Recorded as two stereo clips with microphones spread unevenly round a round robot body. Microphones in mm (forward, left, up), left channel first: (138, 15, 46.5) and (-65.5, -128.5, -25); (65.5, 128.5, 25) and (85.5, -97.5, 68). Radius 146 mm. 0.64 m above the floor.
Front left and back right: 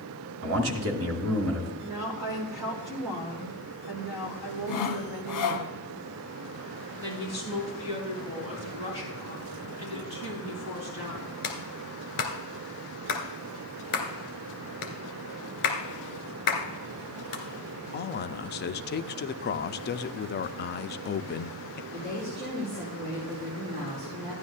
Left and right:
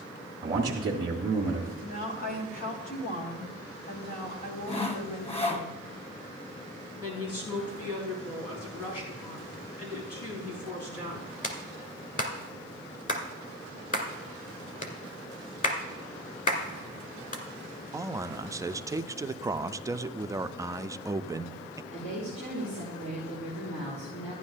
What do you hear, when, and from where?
0.4 s a man speaking: 165° right, 1.8 m
1.8 s a woman speaking: 135° left, 2 m
4.7 s sawing: 30° left, 1.2 m
7.0 s a woman speaking: 115° left, 5 m
11.4 s a clap: 40° left, 1.8 m
17.9 s a man speaking: straight ahead, 0.5 m
21.9 s a woman speaking: 145° left, 5.5 m